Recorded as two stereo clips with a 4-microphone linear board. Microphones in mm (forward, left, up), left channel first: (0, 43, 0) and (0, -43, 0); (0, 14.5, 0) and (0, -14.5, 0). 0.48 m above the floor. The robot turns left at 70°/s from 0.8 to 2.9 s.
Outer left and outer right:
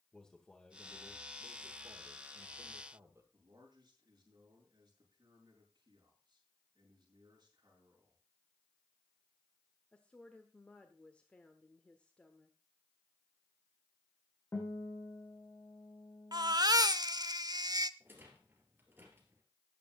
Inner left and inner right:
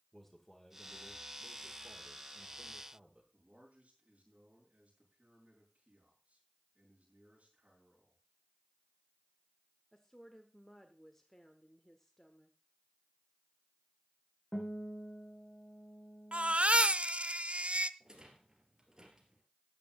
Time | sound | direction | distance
0.1 | a man speaking | 10° left | 1.7 m
3.3 | a man speaking | 55° right (ahead or behind) | 6.5 m
9.9 | a woman speaking | 15° left (ahead or behind) | 1.1 m
14.5 | a guitar | 30° left (ahead or behind) | 4.5 m
16.3 | a baby crying | 50° right (ahead or behind) | 0.5 m
18.0 | a rattle | 25° right (ahead or behind) | 2.5 m